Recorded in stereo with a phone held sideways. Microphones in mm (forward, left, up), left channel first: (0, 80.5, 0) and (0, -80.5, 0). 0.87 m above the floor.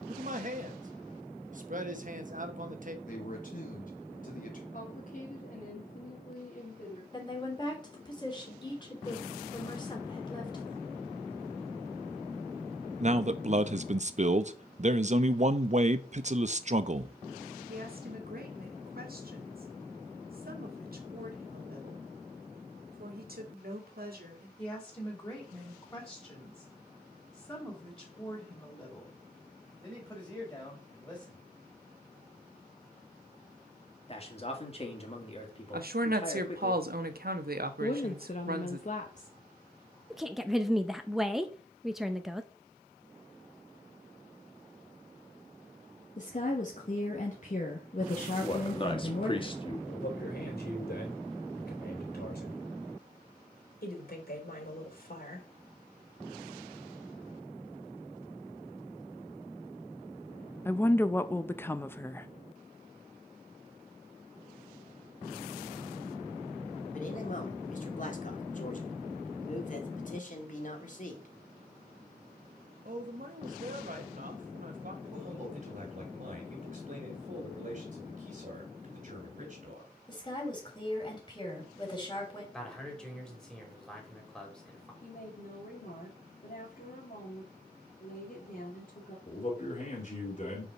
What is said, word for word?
These are my hands. He spread his hands out upon the table. They were attuned to the eternal. Complicated and infinitely embittered. Then they went back to the position each had been when Mersema had left them. Now that blood has been spilled, there is only one way pitiless struggle. He asked him a great many questions, some of which bored him a little, for he took no pleasure. He asked him a great many questions, some of which bored him a little. Then he put his ear down and listened. Fashions often change among the Earth people. Ashur-natsir Paul's own account of the operation sit on runs its laps. You can't get rid of me that way, returned the goat. The sky was clear and pure, with a sharp what wind. What a nice priest you. Hold up your hand, you then, commanded Tarzan. He didn't think they'd mind a little fire. I wonder what will become of her. But in that moment, Mister Glasscock of Georgia moved that the petition be not received. Oh, the money was there right enough. I've got a humble intellect like mine. You can explain in full the relations of the Kesar to the German rich dog. The sky was clear and pure, with a sharp wind. About a hundred juniors and seniors resigned from their clubs and fought. He made no remark, but after a moment, laid it down and took up. Hold up your hands, you then,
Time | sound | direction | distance
0.1 | a man speaking | 55° right (ahead or behind) | 1.1 m
3.0 | a man speaking | 55° left (ahead or behind) | 1.4 m
4.7 | a woman speaking | 50° left (ahead or behind) | 2.0 m
7.1 | a woman speaking | 30° left (ahead or behind) | 3 m
13.0 | a man speaking | 45° right (ahead or behind) | 0.6 m
17.7 | a woman speaking | 65° right (ahead or behind) | 2 m
24.6 | a woman speaking | 20° left (ahead or behind) | 3 m
29.8 | a man speaking | 15° left (ahead or behind) | 3 m
34.1 | a man speaking | 40° left (ahead or behind) | 2 m
35.7 | a woman speaking | 70° right (ahead or behind) | 0.9 m
37.8 | a woman speaking | 50° left (ahead or behind) | 1.0 m
40.1 | a woman speaking | centre (ahead or behind) | 0.5 m
46.2 | a woman speaking | 50° left (ahead or behind) | 1.2 m
48.4 | a man speaking | 30° left (ahead or behind) | 1.5 m
49.9 | a man speaking | 75° left (ahead or behind) | 3 m
53.8 | a woman speaking | 70° left (ahead or behind) | 3 m
60.6 | a woman speaking | 15° left (ahead or behind) | 0.5 m
66.9 | a man speaking | 50° left (ahead or behind) | 2.0 m
72.8 | a woman speaking | 55° right (ahead or behind) | 1.1 m
75.0 | a man speaking | 50° right (ahead or behind) | 3 m
80.1 | a woman speaking | 25° left (ahead or behind) | 3.5 m
82.5 | a man speaking | 5° left (ahead or behind) | 3 m
85.0 | a woman speaking | 55° left (ahead or behind) | 2.0 m
89.3 | a man speaking | 40° left (ahead or behind) | 2.5 m